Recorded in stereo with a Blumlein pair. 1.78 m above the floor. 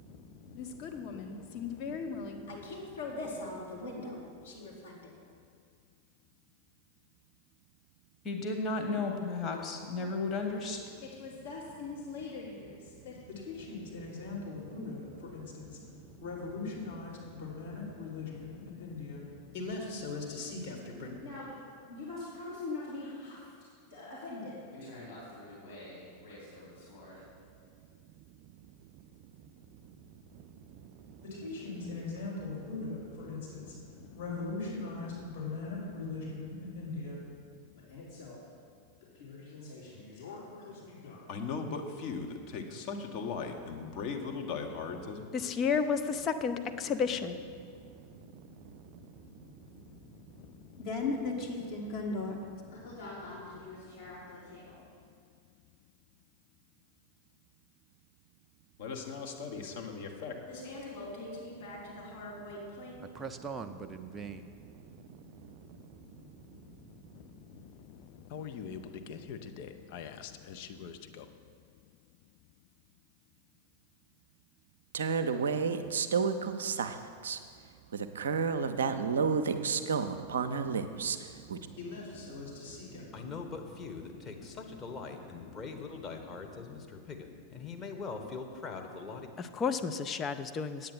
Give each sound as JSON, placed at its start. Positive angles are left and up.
{"t": 0.5, "sound": "a woman speaking", "azimuth_deg": 40, "distance_m": 1.2}
{"t": 2.5, "sound": "a woman speaking", "azimuth_deg": 70, "distance_m": 2.5}
{"t": 8.2, "sound": "a woman speaking", "azimuth_deg": 25, "distance_m": 1.5}
{"t": 11.0, "sound": "a woman speaking", "azimuth_deg": 60, "distance_m": 1.5}
{"t": 13.3, "sound": "a woman speaking", "azimuth_deg": 65, "distance_m": 3.0}
{"t": 19.5, "sound": "a man speaking", "azimuth_deg": 55, "distance_m": 2.5}
{"t": 21.2, "sound": "a woman speaking", "azimuth_deg": 70, "distance_m": 2.5}
{"t": 24.7, "sound": "a man speaking", "azimuth_deg": 50, "distance_m": 3.5}
{"t": 31.2, "sound": "a woman speaking", "azimuth_deg": 60, "distance_m": 4.5}
{"t": 37.8, "sound": "a man speaking", "azimuth_deg": 65, "distance_m": 3.0}
{"t": 39.9, "sound": "a man speaking", "azimuth_deg": 50, "distance_m": 4.5}
{"t": 41.3, "sound": "a man speaking", "azimuth_deg": 40, "distance_m": 1.1}
{"t": 45.3, "sound": "a woman speaking", "azimuth_deg": 30, "distance_m": 0.6}
{"t": 50.8, "sound": "a woman speaking", "azimuth_deg": 45, "distance_m": 1.4}
{"t": 52.7, "sound": "a woman speaking", "azimuth_deg": 70, "distance_m": 3.5}
{"t": 58.8, "sound": "a man speaking", "azimuth_deg": 55, "distance_m": 1.3}
{"t": 60.5, "sound": "a woman speaking", "azimuth_deg": 50, "distance_m": 4.0}
{"t": 63.0, "sound": "a man speaking", "azimuth_deg": -15, "distance_m": 0.6}
{"t": 68.3, "sound": "a man speaking", "azimuth_deg": 45, "distance_m": 0.7}
{"t": 74.9, "sound": "a woman speaking", "azimuth_deg": -65, "distance_m": 0.6}
{"t": 81.8, "sound": "a man speaking", "azimuth_deg": 70, "distance_m": 4.0}
{"t": 83.1, "sound": "a man speaking", "azimuth_deg": 20, "distance_m": 1.2}
{"t": 89.4, "sound": "a woman speaking", "azimuth_deg": 25, "distance_m": 0.5}